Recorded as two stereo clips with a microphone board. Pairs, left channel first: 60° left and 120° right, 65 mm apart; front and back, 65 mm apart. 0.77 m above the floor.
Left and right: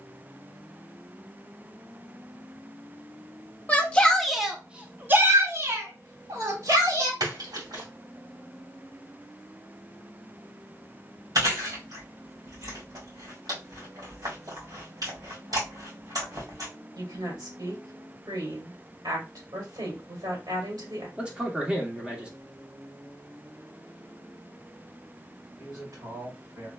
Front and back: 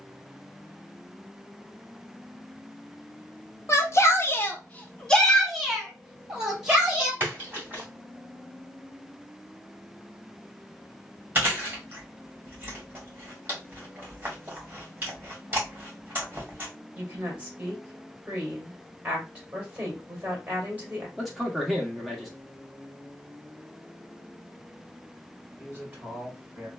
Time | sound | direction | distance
3.7 | a shout | 5° left | 0.9 m
7.2 | a splash | 115° right | 1.9 m
11.3 | chewing | 110° right | 2 m
16.9 | a woman speaking | 110° right | 2 m
21.2 | a man speaking | 85° right | 1.0 m
25.6 | a man speaking | 115° right | 2 m